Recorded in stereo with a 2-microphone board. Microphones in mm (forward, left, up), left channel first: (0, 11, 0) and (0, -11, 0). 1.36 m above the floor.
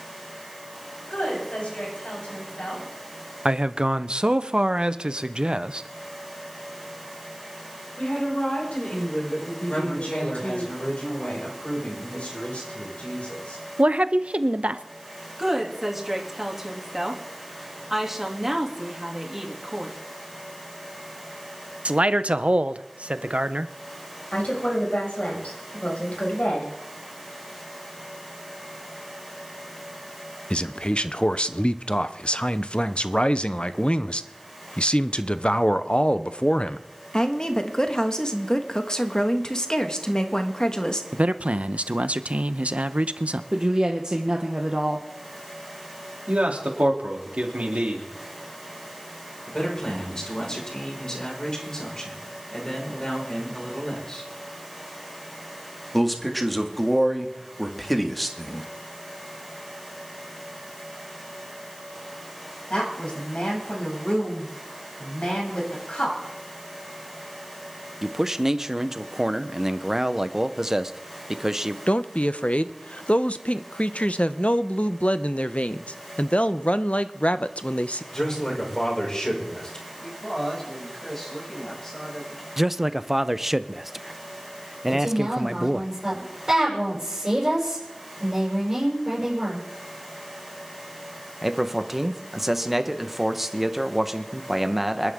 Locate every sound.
1.1 s a woman speaking: 80° left, 9.5 m
3.5 s a man speaking: 40° right (ahead or behind), 0.7 m
8.0 s a woman speaking: 75° left (ahead or behind), 6 m
9.7 s a woman speaking: 80° left, 6 m
13.8 s a woman speaking: 75° right (ahead or behind), 0.8 m
15.4 s a woman speaking: 15° right (ahead or behind), 2.5 m
21.9 s a man speaking: 70° right (ahead or behind), 0.7 m
24.3 s a woman speaking: 85° left, 5.5 m
30.5 s a man speaking: 50° left (ahead or behind), 0.6 m
37.1 s a woman speaking: 30° left (ahead or behind), 1.5 m
41.1 s a man speaking: 75° right (ahead or behind), 0.7 m
43.5 s a woman speaking: 35° right (ahead or behind), 1.1 m
46.3 s a man speaking: 80° right, 3 m
49.5 s a man speaking: 30° left (ahead or behind), 5.5 m
55.9 s a man speaking: centre (ahead or behind), 1.9 m
62.7 s a woman speaking: 60° left (ahead or behind), 7 m
68.0 s a man speaking: 20° right (ahead or behind), 0.8 m
71.9 s a woman speaking: 75° left (ahead or behind), 0.6 m
78.1 s a man speaking: 30° left (ahead or behind), 5.5 m
80.0 s a man speaking: 20° left (ahead or behind), 7 m
82.6 s a man speaking: 15° right (ahead or behind), 0.6 m
84.9 s a woman speaking: 20° right (ahead or behind), 6.5 m
91.4 s a man speaking: 5° right (ahead or behind), 1.2 m